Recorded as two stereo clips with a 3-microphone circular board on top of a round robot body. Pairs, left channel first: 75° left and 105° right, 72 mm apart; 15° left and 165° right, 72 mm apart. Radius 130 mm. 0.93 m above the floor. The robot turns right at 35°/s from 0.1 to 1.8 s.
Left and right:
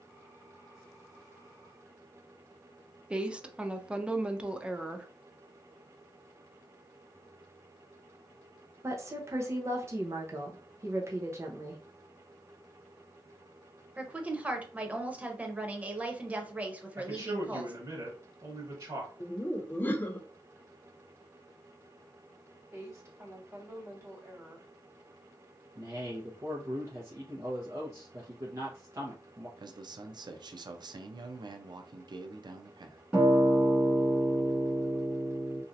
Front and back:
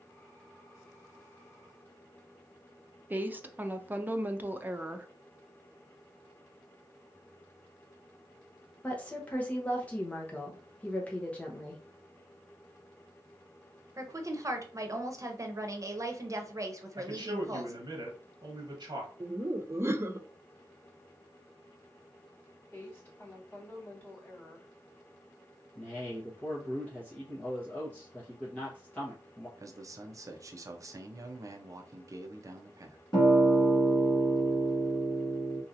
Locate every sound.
3.1 s a woman speaking: 160° right, 0.6 m
8.8 s a woman speaking: 55° right, 0.8 m
14.0 s a woman speaking: 170° right, 0.9 m
17.0 s a man speaking: 140° right, 1.2 m
19.2 s laughter: 140° left, 0.6 m
22.7 s a woman speaking: 50° right, 2 m
25.8 s a man speaking: 55° right, 1.0 m
29.6 s a man speaking: 120° right, 0.5 m
33.1 s a guitar: 35° right, 1.8 m